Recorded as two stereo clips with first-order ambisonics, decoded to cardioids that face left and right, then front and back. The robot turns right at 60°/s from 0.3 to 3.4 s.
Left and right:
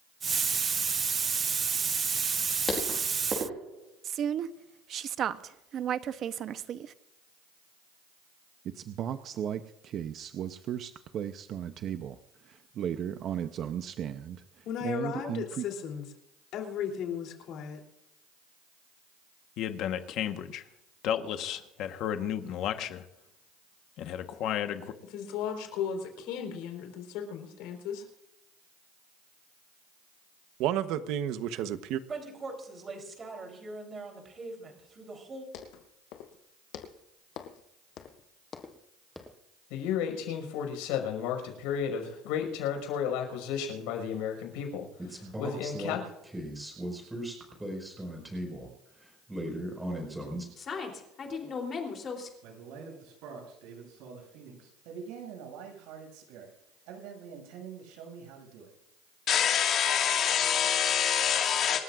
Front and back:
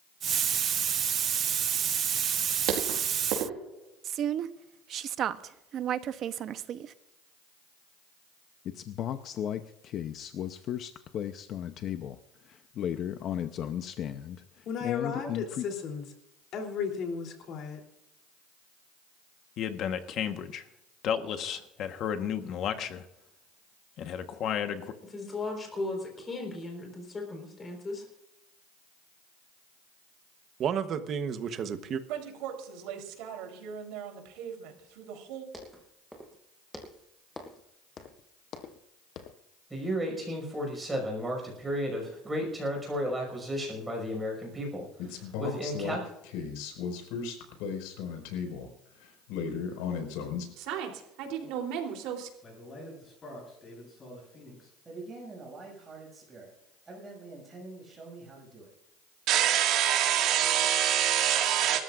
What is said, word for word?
Soon, she stopped and wiped her face on her sleeve. Its box-like case was first placed on a table, later on its own stand. When I arrived at pre- Sisson's, everything was quiet. He had been at Cambridge, doubtless had heard Newton lecture, and had acquired a... Gr- as logical as it can be under the circumstances. One of the things which has appeared... Twenty corpses lay scattered here and there on the pavement, through the whole... The year eighteen forty-seven marked a period of great territorial acquisition by the American people. Its box-like cap- case was first placed on a table, later on its own... Besides, I didn't know men were so... By the light of the sparks, David saw the phoenix. They began in a light-hearted spirit, evidently intending to show me how to do it.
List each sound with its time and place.
2.7 s footsteps: 165° left, 4 m; by 3.5 s 150° right, 4 m
4.0 s a woman speaking: 140° right, 0.8 m
8.7 s a man speaking: 45° right, 0.7 m
14.7 s a woman speaking: 50° left, 3 m
19.6 s a man speaking: 50° left, 1.2 m
25.0 s a woman speaking: 75° left, 4 m
30.6 s a man speaking: 125° right, 1.0 m
32.1 s a woman speaking: 160° right, 3.5 m
35.5 s footsteps: 95° left, 3 m; by 39.4 s straight ahead, 1.8 m
39.7 s a man speaking: 100° left, 5.5 m
45.0 s a man speaking: 5° right, 5 m
50.6 s a woman speaking: 155° left, 3.5 m
52.4 s a man speaking: 70° right, 10 m
54.9 s a man speaking: 105° right, 7 m
59.3 s hammering: 140° left, 1.9 m